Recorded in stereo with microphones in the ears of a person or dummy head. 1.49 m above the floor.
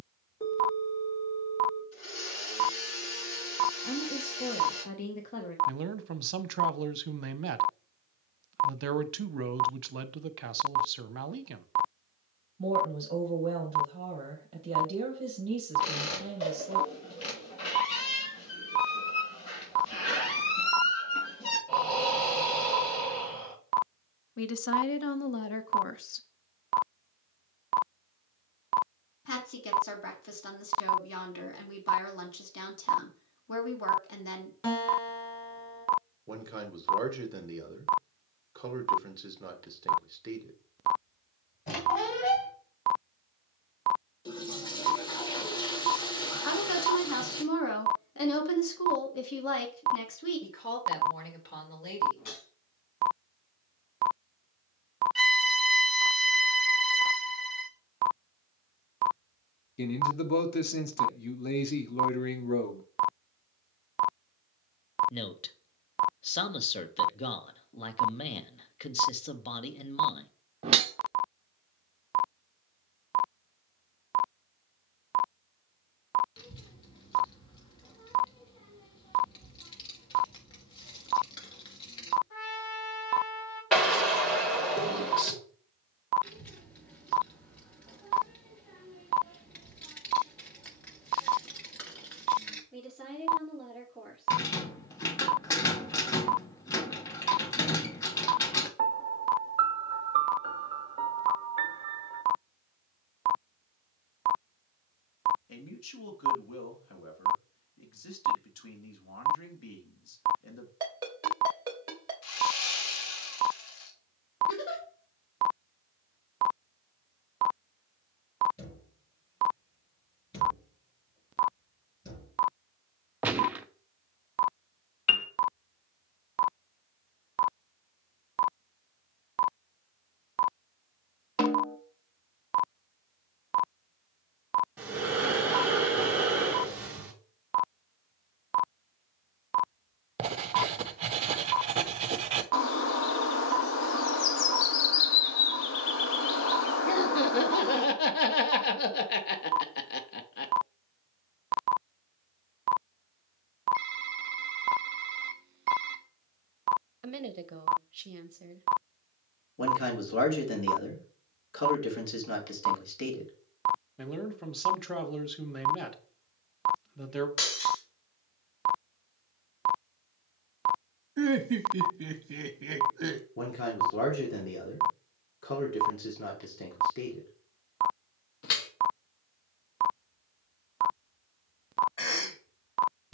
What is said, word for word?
I'm a bit spoiled by being the clever. They learned from some travelers whom they met that there were two roads which led to the castle of Sir Maleaghan. Morton was overwhelmed with horror at the idea of his nieces being claimed as slaves. We decided on the latter course. Patsy gets our breakfast on the stove yonder, and we buy our lunches downtown, where we work, and then... One kind was larger than the other. Color differences not distinctly stated. I will go to my house tomorrow and open the school, if you like, next week. He called that morning upon the lady. Get into the boat this instant, you lazy, loitering rogue. Note. Some assert that God, like a man, consists of body and mind. We decided on the latter course. A mutual goodwill, however, existed between these wandering beings, and the A minute ago, she answered. One kind was larger than the other. Color differences not distinctly stated. They learned from some travelers whom they met that there... One kind was larger than the other. Color differences not distinctly stated.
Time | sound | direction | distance
0.4 | a bell | 20° left (ahead or behind) | 5 m
1.9 | a blender | 45° left (ahead or behind) | 6 m
3.8 | a woman speaking | 50° left (ahead or behind) | 1.1 m
5.7 | a man speaking | 65° right (ahead or behind) | 0.8 m
12.6 | a woman speaking | 30° right (ahead or behind) | 1.8 m
15.8 | a squeak | 40° left (ahead or behind) | 3.5 m
21.7 | breathing | 10° left (ahead or behind) | 3 m
24.4 | a woman speaking | 70° left (ahead or behind) | 0.7 m
29.2 | a woman speaking | 70° left (ahead or behind) | 2 m
34.6 | a guitar | 20° left (ahead or behind) | 1.8 m
36.3 | a man speaking | 20° right (ahead or behind) | 1.4 m
41.7 | a squeak | 35° left (ahead or behind) | 2.5 m
44.2 | a toilet flushing | 20° left (ahead or behind) | 0.6 m
46.4 | a woman speaking | 80° left | 2 m
50.4 | a woman speaking | 25° left (ahead or behind) | 4.5 m
52.1 | a whoosh | 50° left (ahead or behind) | 5.5 m
55.1 | a violin | centre (ahead or behind) | 0.7 m
59.8 | a man speaking | 50° left (ahead or behind) | 0.9 m
65.1 | a man speaking | 40° left (ahead or behind) | 0.8 m
70.6 | a whoosh | 30° right (ahead or behind) | 0.7 m
76.4 | a child speaking | 30° left (ahead or behind) | 2 m
82.3 | a trumpet | 75° left (ahead or behind) | 3 m
83.7 | a drill | 5° left (ahead or behind) | 3 m
86.2 | a child speaking | 10° left (ahead or behind) | 2.5 m
92.7 | a woman speaking | 10° left (ahead or behind) | 4 m
94.3 | a rattle | 20° left (ahead or behind) | 0.9 m
98.8 | a piano | 30° right (ahead or behind) | 0.9 m
105.5 | a man speaking | 85° left | 2 m
110.8 | a ringtone | 20° right (ahead or behind) | 3 m
112.2 | sawing | 75° left (ahead or behind) | 1.8 m
114.5 | a giggle | 60° left (ahead or behind) | 2.5 m
118.6 | a thud | 30° left (ahead or behind) | 6 m
123.2 | a gunshot | 5° right (ahead or behind) | 0.6 m
125.1 | a piano | 40° left (ahead or behind) | 1.1 m
131.4 | a snare drum | 55° left (ahead or behind) | 1.5 m
134.8 | breathing | 5° right (ahead or behind) | 1.7 m
140.2 | writing | 35° right (ahead or behind) | 0.7 m
142.5 | a bird | 75° left (ahead or behind) | 1.0 m
146.9 | laughter | 55° left (ahead or behind) | 1.0 m
153.7 | typing on a keyboard | 60° right (ahead or behind) | 1.0 m
157.0 | a woman speaking | 45° right (ahead or behind) | 1.0 m
159.6 | a man speaking | 80° left | 3 m
164.0 | a man speaking | 5° left (ahead or behind) | 1.8 m
167.4 | breaking glass | 65° left (ahead or behind) | 3 m
171.2 | laughter | 65° right (ahead or behind) | 0.7 m
173.4 | a man speaking | 55° left (ahead or behind) | 1.6 m
178.4 | dripping | 60° left (ahead or behind) | 1.1 m
182.0 | a cough | 25° left (ahead or behind) | 1.1 m